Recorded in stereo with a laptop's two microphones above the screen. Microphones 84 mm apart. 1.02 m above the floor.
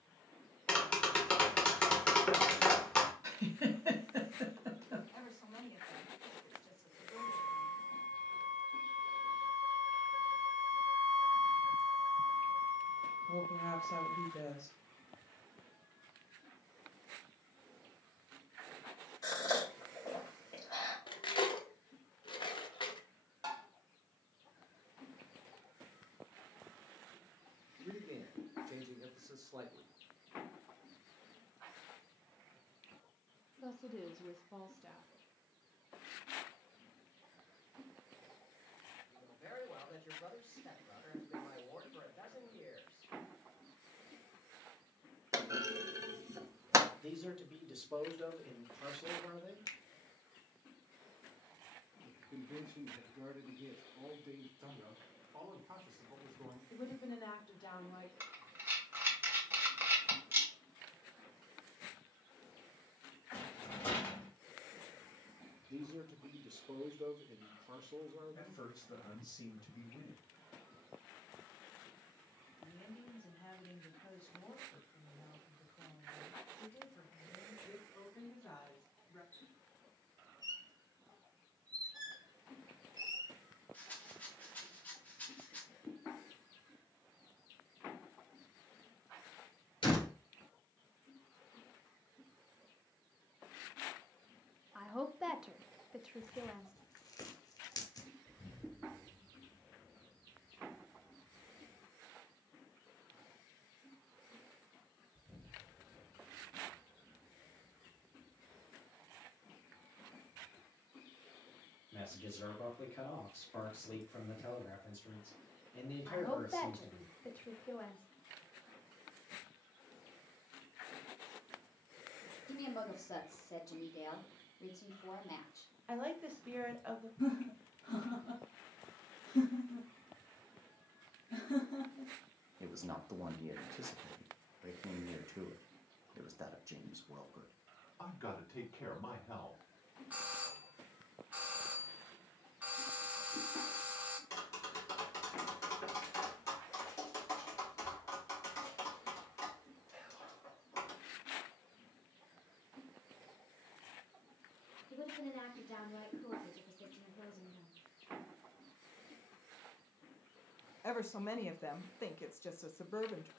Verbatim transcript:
Well, perhaps that would be best. Read again, changing emphasis slightly. Thus it is with Falstaff. You know very well that your brother's stepbrother has been my ward for a dozen years. These are to be disposed of in parcels, are they? The convention had guarded against all day thunder, all unconscious of what was going on. It would have been an act of downright. These are to be disposed of in parcels, are they? At first, the Huns seemed to be winning. The Indians inhabiting the coast northward from the mouth of the Columbia were different. Dick opened his eyes. I hope better, Petruchio answered. Messages are abruptly cut off, sparks leap from the telegraph instruments, and the entire earth seems to be... Petruchio answered. Give me a mug of suds, said Jimmy Dale, reaching for a match. I like the spirit of the... It was not the one he had anticipated, but it came near to it. It was that of James Welker. I've got to take care of my health. It would have been an act of downright cruelty to persist in opposing him. Ever so many of them think it's just a suburban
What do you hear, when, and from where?
0.7 s tapping: 15° left (ahead or behind), 1.4 m
3.2 s a giggle: 35° right (ahead or behind), 1.1 m
5.1 s a woman speaking: 45° left (ahead or behind), 4 m
7.2 s a flute: 15° left (ahead or behind), 2 m
13.3 s a woman speaking: 35° left (ahead or behind), 0.6 m
19.2 s a gasp: 45° left (ahead or behind), 3 m
21.1 s cutlery clinking: 75° left (ahead or behind), 0.7 m
23.4 s tapping: 50° right (ahead or behind), 2.5 m
27.8 s a man speaking: 50° right (ahead or behind), 0.9 m
33.6 s a woman speaking: 5° left (ahead or behind), 0.6 m
39.1 s a man speaking: 20° left (ahead or behind), 2.5 m
45.3 s a clunk: 40° right (ahead or behind), 0.6 m
47.0 s a man speaking: 5° right (ahead or behind), 2 m
49.7 s a finger snap: 50° left (ahead or behind), 0.5 m
52.0 s a man speaking: 35° right (ahead or behind), 1.1 m
54.6 s a man speaking: 55° right (ahead or behind), 1.2 m
56.7 s a woman speaking: 70° left (ahead or behind), 3.5 m
58.2 s breathing: 25° right (ahead or behind), 1.4 m
63.3 s a rattle: 25° left (ahead or behind), 3 m
65.7 s a man speaking: 50° right (ahead or behind), 1.4 m
68.3 s a man speaking: 55° left (ahead or behind), 1.2 m
72.6 s a woman speaking: 20° left (ahead or behind), 3 m
77.6 s a woman speaking: 15° left (ahead or behind), 2.5 m
79.3 s a squeak: 50° right (ahead or behind), 1.3 m
83.7 s a rattle: 20° left (ahead or behind), 1.4 m
89.8 s a door slam: 80° left, 2 m
94.8 s a woman speaking: 10° right (ahead or behind), 0.6 m
96.2 s tearing paper: 50° left (ahead or behind), 1.1 m
98.3 s an explosion: 35° left (ahead or behind), 4 m
105.2 s an explosion: 10° right (ahead or behind), 0.9 m
111.9 s a man speaking: 25° left (ahead or behind), 2.5 m
116.1 s a woman speaking: 20° left (ahead or behind), 0.8 m
122.5 s a woman speaking: 40° left (ahead or behind), 1.6 m
125.9 s a woman speaking: 20° right (ahead or behind), 0.7 m
127.2 s laughter: 70° left (ahead or behind), 3 m
132.6 s a man speaking: 40° right (ahead or behind), 1.0 m
138.0 s a man speaking: 35° left (ahead or behind), 2.5 m
140.1 s a doorbell: 20° right (ahead or behind), 0.7 m
144.3 s tapping: 40° left (ahead or behind), 3 m
149.9 s whispering: 10° right (ahead or behind), 1.1 m
154.9 s a woman speaking: 70° left (ahead or behind), 2.5 m
160.8 s a woman speaking: 30° left (ahead or behind), 0.6 m